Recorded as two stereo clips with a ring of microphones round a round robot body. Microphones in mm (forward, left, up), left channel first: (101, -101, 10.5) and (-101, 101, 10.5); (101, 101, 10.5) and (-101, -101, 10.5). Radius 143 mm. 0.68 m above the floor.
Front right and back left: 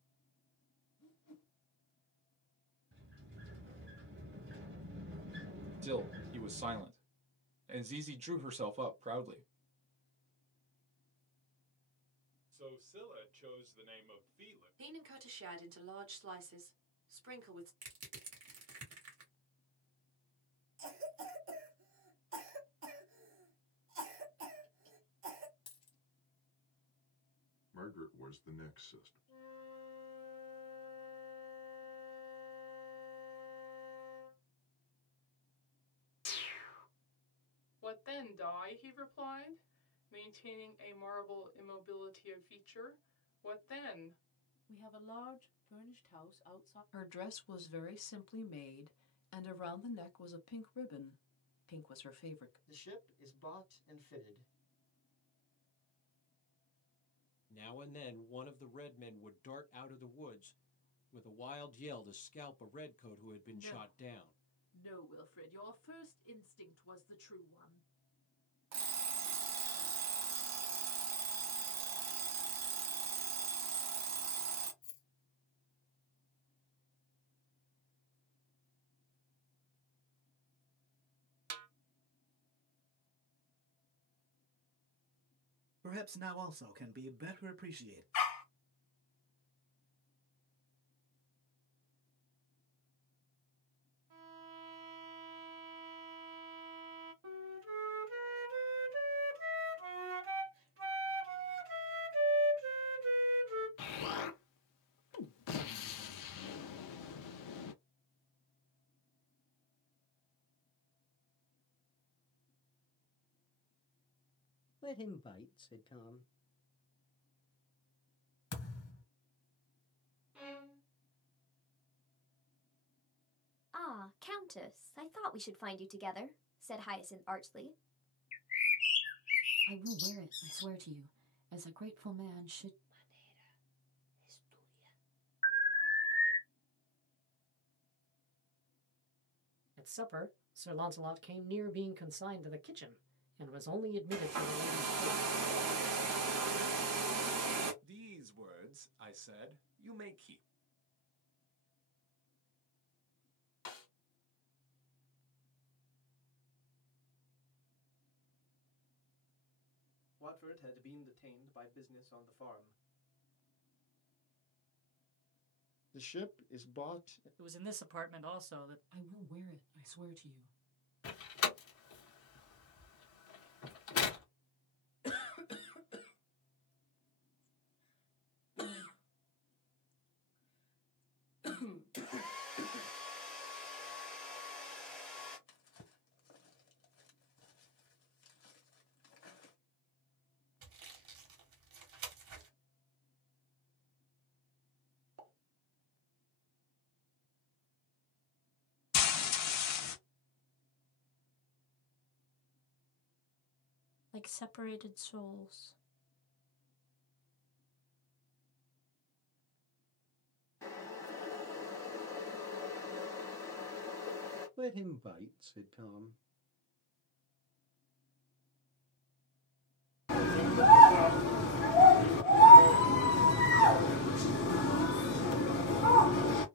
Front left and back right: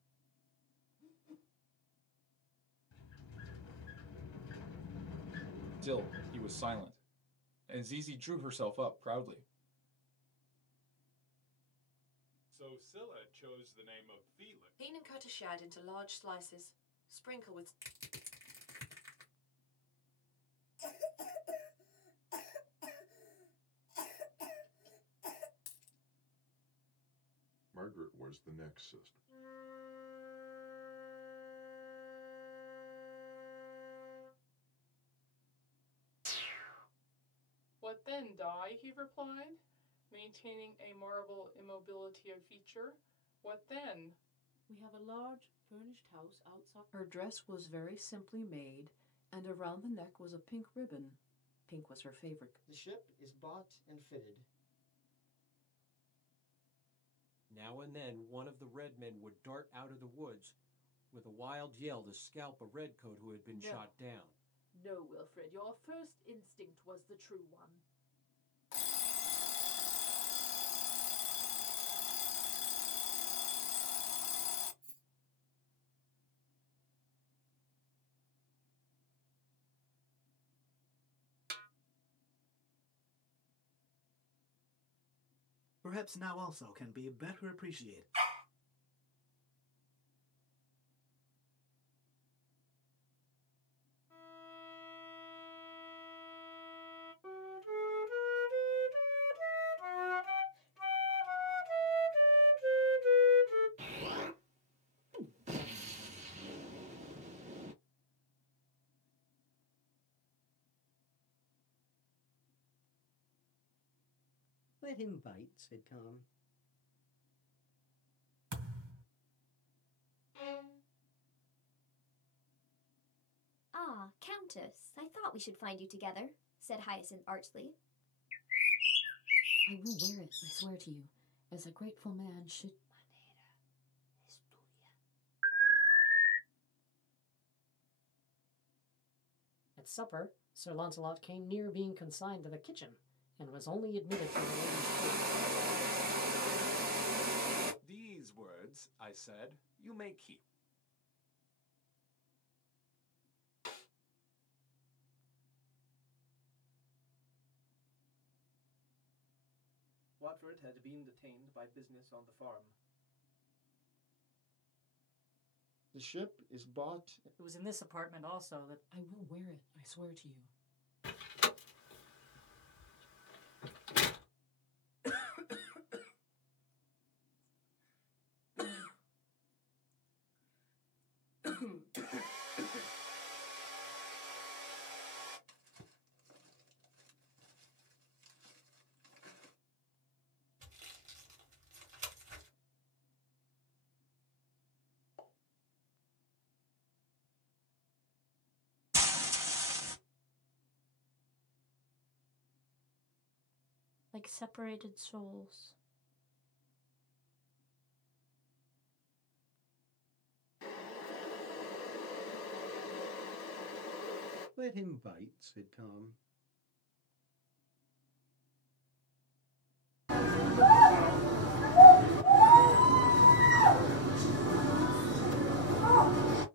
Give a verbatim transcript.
Still, he was silent, and Zizi drew herself up proudly. So Scylla chose the name of Felix. Clean and cut a shad into large slices. Sprinkle with... Margaret was the next sister. What then, Di? He replied, maintaining a marble immobility of feature. What then? We have a large furnished house outside. Her dress was very simply made, and around the neck was a pink ribbon. Pink was her favorite. The ship is bought and fitted. Now and then one of the red men would dart out of the woods with a wild yell to scalp a redcoat who had been no. shot down. No, Wilfred, your first instinct was the true one. Perhaps now also can be better appreciated. Let him bite, said Tom. Ah, Countess, I thought we should find you together, said Hyacinth archly. I will wear it, I swear to you, as a grateful man should... Manera es tuya. At supper, Sir Launcelot came near being consigned to the kitchen, and was only admitted to the lady's table. These words, I said, you may keep. Watford had been detained by business on the farm. The ship is bought... It was in this apartment also that... I will wear it, I swear to you. Like separated souls. Let him bite, said Tom.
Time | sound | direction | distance
1.0 | a whoosh | 20° right | 1.4 m
2.9 | a sliding door | 85° left | 1.4 m
5.8 | a man speaking | straight behind | 0.6 m
12.5 | a man speaking | 175° left | 1.3 m
14.8 | a woman speaking | 90° left | 1.3 m
17.8 | crushing | 150° left | 1.4 m
20.8 | a cough | 100° left | 1.1 m
25.7 | a dropped coin | 20° left | 0.8 m
27.7 | a man speaking | 45° right | 1.5 m
29.3 | a flute | 35° right | 1.0 m
36.2 | a whoosh | 80° right | 1.5 m
37.8 | a woman speaking | 25° right | 1.6 m
44.7 | a woman speaking | 85° right | 1.1 m
46.9 | a woman speaking | 35° right | 0.9 m
52.7 | a man speaking | 20° right | 1.8 m
57.5 | a man speaking | 60° right | 0.6 m
63.5 | a woman speaking | 40° right | 1.2 m
68.7 | an alarm clock | 95° left | 0.7 m
74.8 | keys jangling | 65° right | 0.6 m
81.5 | a snare drum | 170° left | 0.5 m
85.8 | a man speaking | 140° left | 0.8 m
88.1 | a dog barking | 65° right | 1.2 m
94.1 | a violin | 130° left | 0.8 m
97.2 | a flute | 135° left | 1.0 m
103.8 | an explosion | 70° right | 0.6 m
114.8 | a man speaking | 15° left | 0.6 m
118.5 | a thud | 90° right | 1.5 m
120.3 | a violin | 50° left | 0.7 m
123.7 | a woman speaking | 40° left | 0.7 m
128.3 | a bird | 5° right | 0.5 m
129.7 | a woman speaking | 120° left | 0.7 m
132.9 | whispering | 115° left | 0.9 m
135.4 | an alarm | 100° right | 1.6 m
139.8 | a man speaking | 110° left | 0.8 m
144.1 | a hair dryer | 170° left | 0.9 m
147.8 | a man speaking | 130° left | 0.6 m
153.7 | a snare drum | 15° right | 1.5 m
160.2 | a man speaking | 105° right | 1.4 m
165.9 | a man speaking | 85° right | 0.5 m
167.4 | a man speaking | 150° left | 0.7 m
168.9 | a woman speaking | 135° left | 1.2 m
171.0 | a door slam | 5° right | 0.9 m
175.0 | a cough | 20° right | 0.7 m
181.9 | a hair dryer | 130° right | 1.2 m
185.5 | a drawer | 90° right | 1.3 m
190.6 | sawing | 160° left | 1.3 m
195.2 | a pop | 95° left | 0.8 m
198.9 | frying | 55° right | 0.9 m
204.1 | a woman speaking | 50° right | 0.6 m
210.6 | boiling | 35° left | 1.3 m
214.6 | a man speaking | 165° right | 0.6 m
220.1 | a scream | 90° right | 1.7 m